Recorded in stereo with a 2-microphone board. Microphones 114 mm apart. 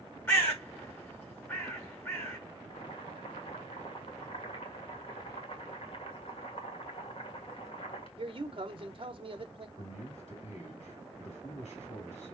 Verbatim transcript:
Here you comes and tells me of it. Reduced age, the foolish choice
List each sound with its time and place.
0.3 s a bird: 20° left (ahead or behind), 2 m
2.7 s boiling: 55° left (ahead or behind), 1.8 m
8.2 s a man speaking: 50° right (ahead or behind), 1.1 m
9.8 s a man speaking: 90° left, 2 m